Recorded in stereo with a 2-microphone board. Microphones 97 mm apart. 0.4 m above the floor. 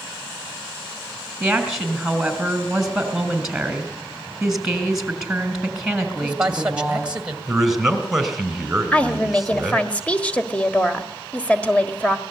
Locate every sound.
1.4 s a woman speaking: 5° right (ahead or behind), 3.5 m
6.1 s a man speaking: 10° right (ahead or behind), 1.9 m
7.5 s a man speaking: centre (ahead or behind), 3 m
8.9 s a woman speaking: 15° left (ahead or behind), 1.6 m